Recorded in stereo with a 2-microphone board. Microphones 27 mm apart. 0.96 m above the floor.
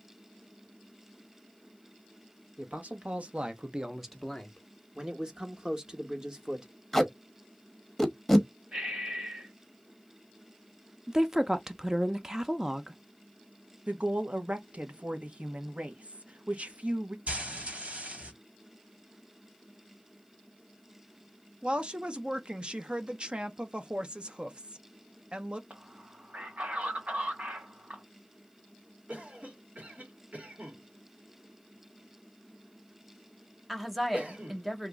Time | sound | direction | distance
2.6 | a man speaking | 60° right (ahead or behind) | 1.4 m
5.0 | a man speaking | 25° right (ahead or behind) | 1.1 m
6.9 | tape being pulled | 5° left (ahead or behind) | 0.9 m
8.7 | breathing | 55° right (ahead or behind) | 1.4 m
11.1 | a woman speaking | 20° right (ahead or behind) | 0.6 m
13.9 | a woman speaking | 55° right (ahead or behind) | 1.0 m
17.3 | frying | 55° right (ahead or behind) | 1.6 m
21.6 | a woman speaking | 40° right (ahead or behind) | 0.6 m
25.7 | a man speaking | 70° right (ahead or behind) | 1.3 m
29.1 | a cough | 75° right (ahead or behind) | 1.8 m
33.7 | a woman speaking | 5° right (ahead or behind) | 0.9 m